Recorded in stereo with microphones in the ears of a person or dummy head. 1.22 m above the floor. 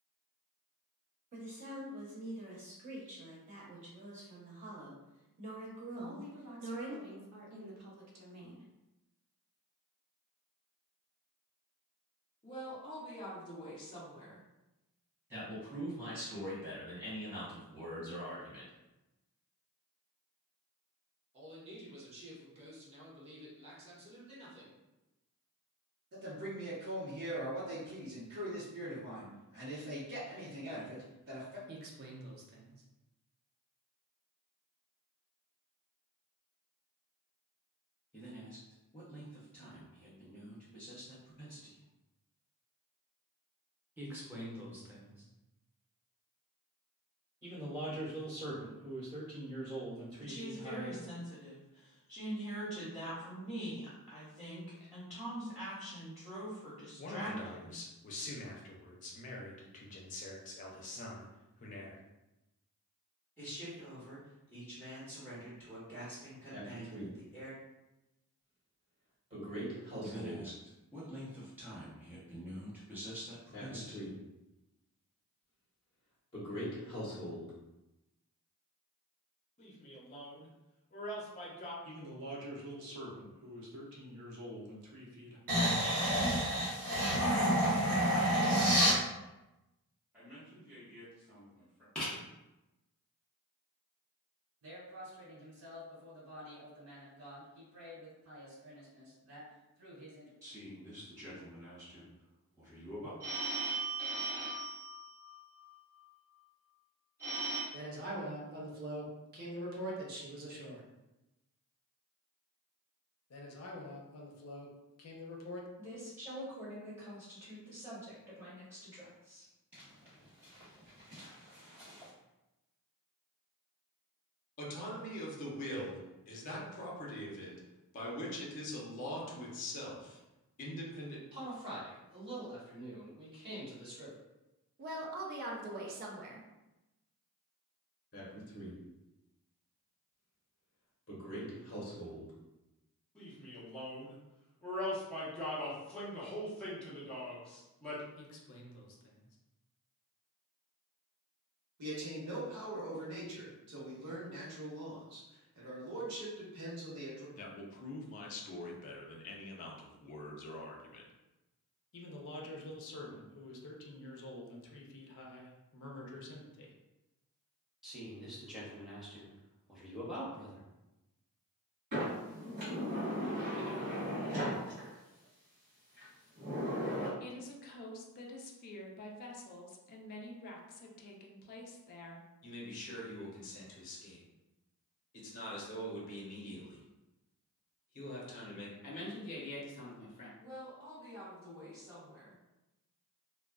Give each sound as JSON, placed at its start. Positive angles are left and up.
{"t": 1.3, "sound": "a woman speaking", "side_deg": -35, "distance_m": 0.8}
{"t": 6.0, "sound": "a woman speaking", "side_deg": -75, "distance_m": 0.9}
{"t": 12.4, "sound": "a woman speaking", "side_deg": 30, "distance_m": 0.6}
{"t": 15.3, "sound": "a man speaking", "side_deg": -10, "distance_m": 1.6}
{"t": 21.3, "sound": "a man speaking", "side_deg": -25, "distance_m": 1.0}
{"t": 26.1, "sound": "a man speaking", "side_deg": -50, "distance_m": 0.9}
{"t": 31.7, "sound": "a man speaking", "side_deg": -45, "distance_m": 0.6}
{"t": 38.1, "sound": "a man speaking", "side_deg": 10, "distance_m": 0.7}
{"t": 44.0, "sound": "a man speaking", "side_deg": -10, "distance_m": 0.7}
{"t": 47.4, "sound": "a man speaking", "side_deg": -15, "distance_m": 0.8}
{"t": 50.2, "sound": "a woman speaking", "side_deg": 10, "distance_m": 0.7}
{"t": 57.0, "sound": "a man speaking", "side_deg": 35, "distance_m": 0.5}
{"t": 63.4, "sound": "a man speaking", "side_deg": -5, "distance_m": 1.2}
{"t": 66.5, "sound": "a man speaking", "side_deg": -20, "distance_m": 1.4}
{"t": 70.0, "sound": "a man speaking", "side_deg": -5, "distance_m": 0.9}
{"t": 73.5, "sound": "a man speaking", "side_deg": 25, "distance_m": 1.0}
{"t": 79.6, "sound": "a man speaking", "side_deg": 35, "distance_m": 0.6}
{"t": 81.8, "sound": "a man speaking", "side_deg": -75, "distance_m": 0.9}
{"t": 85.5, "sound": "snoring", "side_deg": -65, "distance_m": 1.3}
{"t": 90.1, "sound": "a man speaking", "side_deg": 0, "distance_m": 1.2}
{"t": 92.0, "sound": "writing", "side_deg": 5, "distance_m": 0.9}
{"t": 94.6, "sound": "a man speaking", "side_deg": -65, "distance_m": 1.4}
{"t": 100.4, "sound": "a man speaking", "side_deg": -10, "distance_m": 1.7}
{"t": 103.2, "sound": "a phone ringing", "side_deg": -10, "distance_m": 1.3}
{"t": 107.7, "sound": "a man speaking", "side_deg": -40, "distance_m": 0.8}
{"t": 113.3, "sound": "a man speaking", "side_deg": 75, "distance_m": 0.6}
{"t": 115.8, "sound": "a woman speaking", "side_deg": -10, "distance_m": 1.4}
{"t": 119.7, "sound": "footsteps", "side_deg": -10, "distance_m": 1.9}
{"t": 124.6, "sound": "a man speaking", "side_deg": 45, "distance_m": 0.8}
{"t": 131.3, "sound": "a man speaking", "side_deg": -20, "distance_m": 1.4}
{"t": 134.8, "sound": "a woman speaking", "side_deg": -45, "distance_m": 0.7}
{"t": 138.1, "sound": "a man speaking", "side_deg": 50, "distance_m": 0.8}
{"t": 143.2, "sound": "a man speaking", "side_deg": 10, "distance_m": 0.9}
{"t": 148.2, "sound": "a man speaking", "side_deg": 75, "distance_m": 0.7}
{"t": 151.8, "sound": "a man speaking", "side_deg": -85, "distance_m": 1.1}
{"t": 157.4, "sound": "a man speaking", "side_deg": 45, "distance_m": 0.5}
{"t": 161.9, "sound": "a man speaking", "side_deg": 65, "distance_m": 0.6}
{"t": 167.8, "sound": "a man speaking", "side_deg": 5, "distance_m": 0.8}
{"t": 171.9, "sound": "a sliding door", "side_deg": -40, "distance_m": 1.6}
{"t": 177.2, "sound": "a woman speaking", "side_deg": 50, "distance_m": 0.6}
{"t": 182.4, "sound": "a man speaking", "side_deg": 45, "distance_m": 1.1}
{"t": 188.8, "sound": "a man speaking", "side_deg": 40, "distance_m": 1.1}
{"t": 190.4, "sound": "a woman speaking", "side_deg": -15, "distance_m": 1.5}